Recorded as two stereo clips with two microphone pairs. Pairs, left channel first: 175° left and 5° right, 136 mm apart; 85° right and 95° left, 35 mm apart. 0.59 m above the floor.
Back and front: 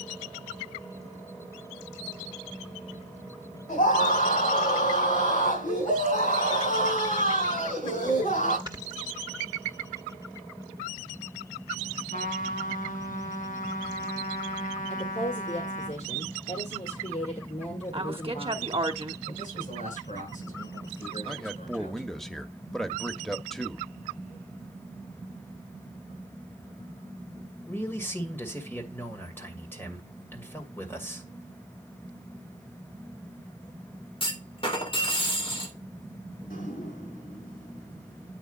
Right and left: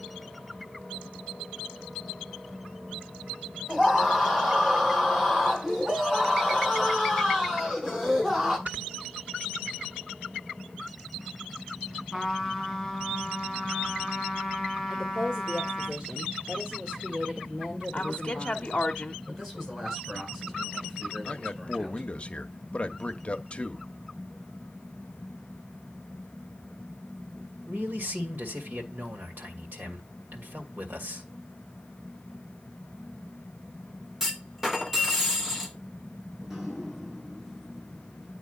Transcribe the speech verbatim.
Close of the exposition, Edison was created a commander of I will sketch out the origin. But this was the last paroxysm. I had four windows here, but I bricked up two. Really seemed as if he had known our Tiny Tim and felt with us.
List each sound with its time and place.
3.7 s a scream: 165° left, 4 m
8.7 s snoring: 55° left, 2 m
12.1 s a trumpet: 170° left, 3.5 m
14.9 s a woman speaking: 155° left, 2 m
17.9 s a woman speaking: 30° right, 1.1 m
19.3 s a man speaking: 150° left, 6.5 m
21.2 s a man speaking: 95° right, 0.8 m
27.7 s a man speaking: 105° left, 2.5 m
34.2 s a clunk: 165° left, 1.6 m
36.4 s dripping: 175° left, 7 m